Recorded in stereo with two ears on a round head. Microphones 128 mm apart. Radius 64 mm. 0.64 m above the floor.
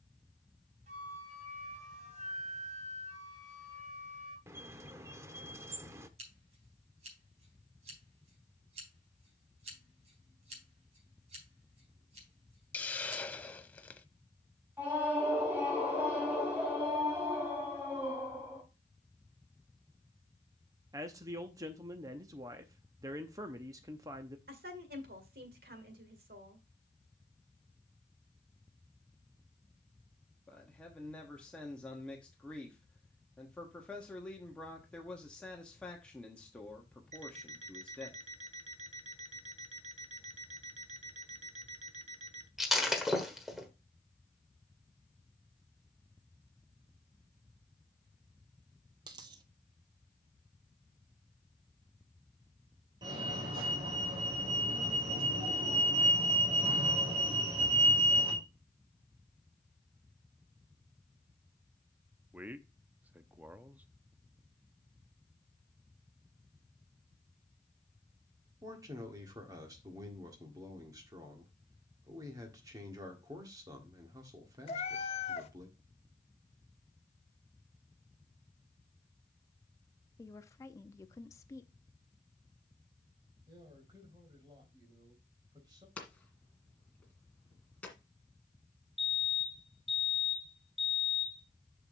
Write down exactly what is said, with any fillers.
As to the old gentleman and his wife, their infirmities confined them. A sudden impulse seemed to come into his soul. But heaven never sends unmixed grief, and for Professor Liedenbrock there was a satisfaction in store proportioned to his death. Wait, said Quarles. Fortunately for us, the wind wasn't blowing strong, but we had to change our course some and hustle faster to the blip. You were frightened. You couldn't speak. They are a good-hearted lot, you know, but some...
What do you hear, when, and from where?
0.9 s a flute: 50° right (ahead or behind), 2 m
4.5 s a squeak: 20° right (ahead or behind), 0.6 m
6.2 s scissors: 45° right (ahead or behind), 4 m
12.7 s a hiss: 10° left (ahead or behind), 0.5 m
14.8 s a scream: 15° right (ahead or behind), 4 m
20.9 s a man speaking: 25° right (ahead or behind), 0.7 m
24.5 s a woman speaking: 75° right (ahead or behind), 1.8 m
30.5 s a man speaking: 10° left (ahead or behind), 1.2 m
37.1 s an alarm clock: 50° right (ahead or behind), 1.0 m
42.6 s breaking glass: centre (ahead or behind), 1.2 m
49.1 s a dropped coin: 30° right (ahead or behind), 0.8 m
53.0 s a fire alarm: 30° right (ahead or behind), 4 m
62.3 s a man speaking: 10° right (ahead or behind), 0.5 m
68.6 s a man speaking: 25° right (ahead or behind), 1.5 m
74.7 s a cat meowing: 45° left (ahead or behind), 0.7 m
80.2 s a woman speaking: 20° left (ahead or behind), 0.5 m
83.5 s a man speaking: 30° right (ahead or behind), 3 m
86.0 s hammering: 10° left (ahead or behind), 1.8 m
89.0 s a fire alarm: centre (ahead or behind), 1.8 m